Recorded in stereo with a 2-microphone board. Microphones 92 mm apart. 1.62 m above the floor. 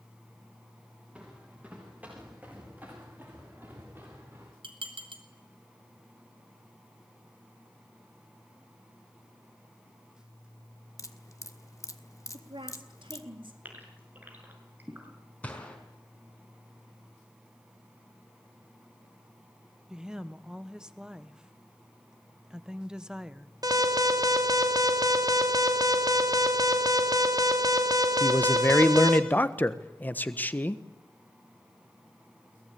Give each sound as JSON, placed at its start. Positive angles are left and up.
{"t": 1.1, "sound": "footsteps", "side_deg": -10, "distance_m": 8.0}
{"t": 4.6, "sound": "dishes clattering", "side_deg": -80, "distance_m": 3.0}
{"t": 11.0, "sound": "dripping", "side_deg": 40, "distance_m": 1.4}
{"t": 12.3, "sound": "a woman speaking", "side_deg": -70, "distance_m": 4.0}
{"t": 13.7, "sound": "a gasp", "side_deg": -20, "distance_m": 6.0}
{"t": 15.4, "sound": "a gunshot", "side_deg": 15, "distance_m": 4.5}
{"t": 19.9, "sound": "a woman speaking", "side_deg": -10, "distance_m": 1.3}
{"t": 23.6, "sound": "an alarm", "side_deg": -45, "distance_m": 2.0}
{"t": 28.2, "sound": "a man speaking", "side_deg": 20, "distance_m": 1.3}